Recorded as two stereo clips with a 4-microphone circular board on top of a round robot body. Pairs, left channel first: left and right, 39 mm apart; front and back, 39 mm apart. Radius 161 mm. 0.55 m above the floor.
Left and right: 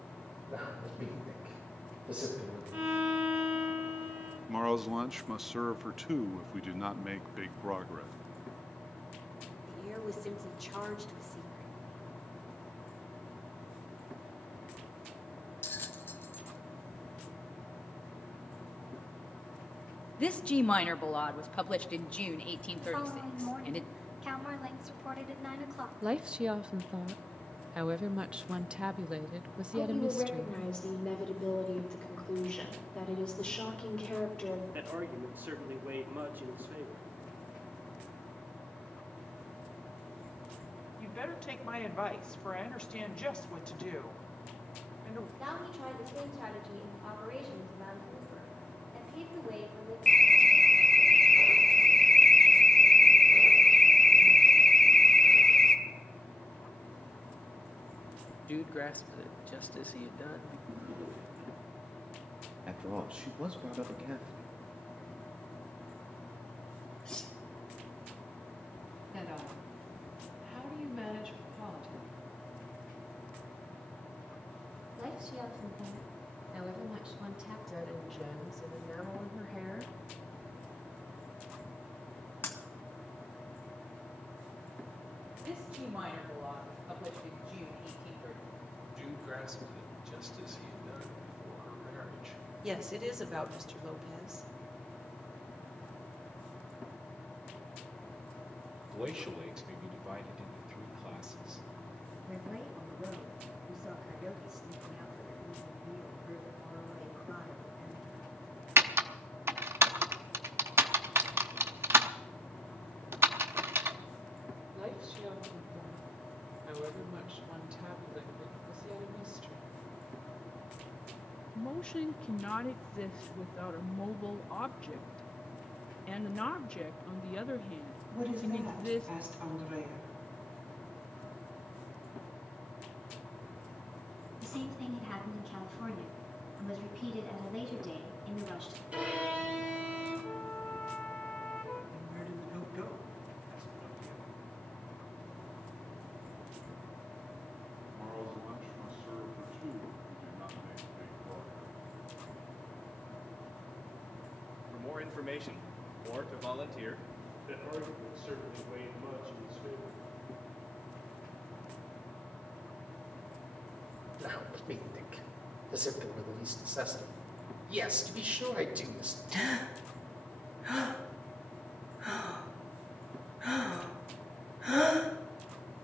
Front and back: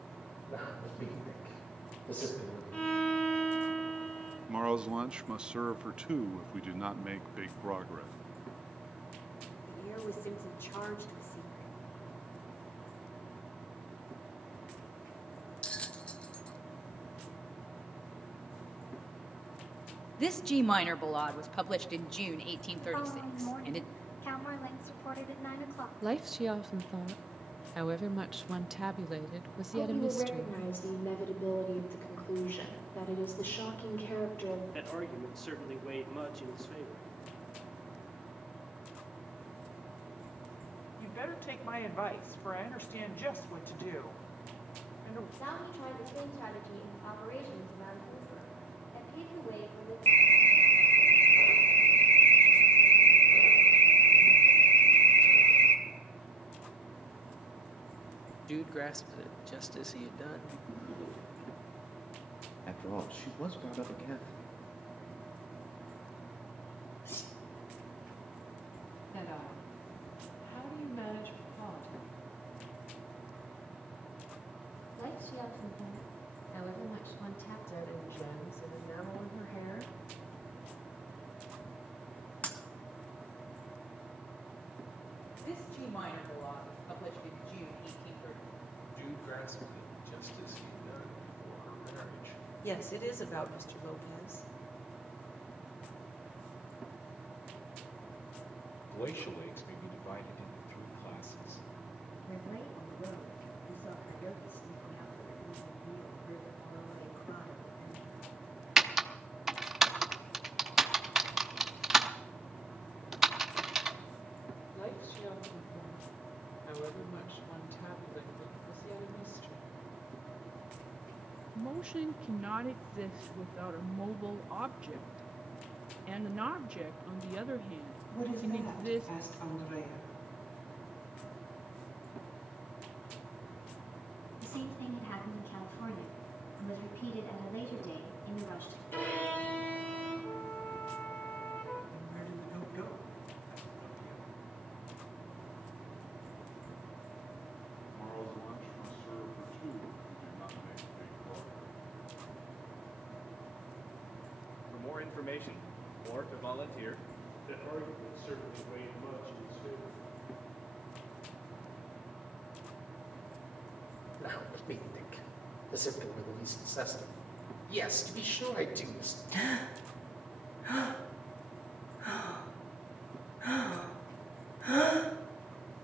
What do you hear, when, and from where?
0.5 s a man speaking: 40° right, 5 m
2.7 s a violin: 60° right, 2.5 m
4.5 s a man speaking: 160° right, 0.6 m
9.7 s a woman speaking: 5° left, 2.5 m
15.6 s a bell: 65° left, 0.7 m
20.2 s a woman speaking: 70° left, 1.1 m
22.8 s a woman speaking: 15° right, 2.5 m
26.0 s a woman speaking: 105° right, 0.7 m
29.7 s a woman speaking: 30° left, 2.5 m
34.7 s a man speaking: 80° right, 2.0 m
41.0 s a woman speaking: 25° left, 1.7 m
45.4 s a woman speaking: 15° right, 3 m
50.1 s an alarm: 15° left, 2 m
58.5 s a man speaking: 75° left, 0.9 m
60.7 s a drawer: 55° right, 5.5 m
62.7 s a man speaking: 40° right, 1.5 m
67.0 s cutlery clinking: 20° left, 2 m
69.1 s a woman speaking: 20° right, 9 m
75.0 s a woman speaking: 25° right, 5.5 m
77.7 s a woman speaking: straight ahead, 4 m
82.4 s breaking glass: 55° left, 1.1 m
85.4 s a woman speaking: 35° right, 2.5 m
89.0 s a man speaking: 15° right, 4 m
92.6 s a woman speaking: 15° right, 2.5 m
98.9 s a man speaking: 20° right, 2.5 m
102.3 s a woman speaking: 10° right, 6 m
108.8 s typing on a keyboard: 95° right, 0.8 m
114.7 s a woman speaking: 30° right, 3.5 m
121.5 s a woman speaking: 135° left, 0.6 m
128.1 s a woman speaking: 40° right, 9 m
134.4 s a woman speaking: 10° right, 6.5 m
138.9 s a violin: 30° right, 8.5 m
140.2 s a flute: 40° left, 3 m
141.9 s a man speaking: 25° right, 9 m
147.9 s a man speaking: 45° right, 2.5 m
154.7 s a man speaking: 5° right, 2.0 m
157.5 s a man speaking: 35° right, 4 m
164.2 s a man speaking: 40° right, 3.5 m
169.3 s a gasp: 20° right, 7.5 m